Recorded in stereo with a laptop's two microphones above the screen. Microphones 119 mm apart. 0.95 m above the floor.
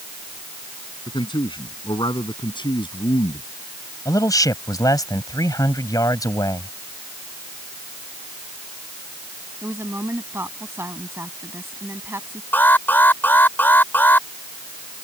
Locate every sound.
1.1 s a man speaking: 40° left (ahead or behind); by 3.5 s 45° left (ahead or behind)
4.0 s a man speaking: 30° left (ahead or behind)
9.6 s a woman speaking: 20° right (ahead or behind)
12.5 s an alarm: 15° left (ahead or behind)